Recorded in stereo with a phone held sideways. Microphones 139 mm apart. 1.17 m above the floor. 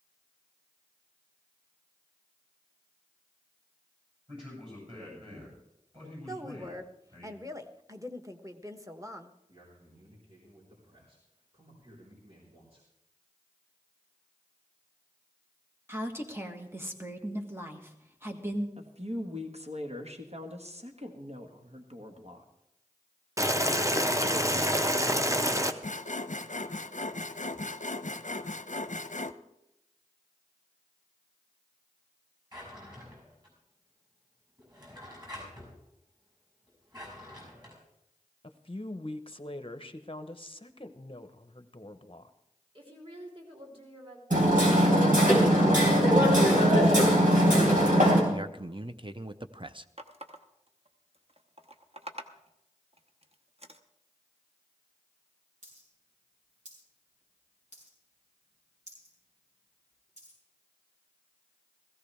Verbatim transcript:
So we were. And really, I didn't think we'd been so long. We are communicating with the press. Come up here to meet me at once. How to carry this burden of life had been... A few weeks later, she found a second note on her door block. A few weeks later, she found a second note on her door block. If you really think it will do your run... We are communicating with the press.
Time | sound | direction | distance
4.3 | a man speaking | 40° right (ahead or behind) | 7.5 m
6.3 | a woman speaking | 25° right (ahead or behind) | 1.0 m
9.5 | a man speaking | 45° right (ahead or behind) | 4 m
15.9 | a woman speaking | 20° right (ahead or behind) | 1.6 m
18.8 | a woman speaking | 55° right (ahead or behind) | 1.5 m
23.4 | boiling | 25° right (ahead or behind) | 0.7 m
25.8 | sawing | 70° left (ahead or behind) | 0.5 m
32.5 | a drawer | 35° right (ahead or behind) | 5.5 m
38.4 | a woman speaking | 45° left (ahead or behind) | 0.9 m
42.8 | a woman speaking | 45° right (ahead or behind) | 3.5 m
44.3 | hammering | 85° right | 4 m
48.3 | a man speaking | 40° right (ahead or behind) | 0.6 m
50.0 | a running tap | 50° right (ahead or behind) | 0.9 m
55.6 | a dropped coin | 65° right (ahead or behind) | 5.5 m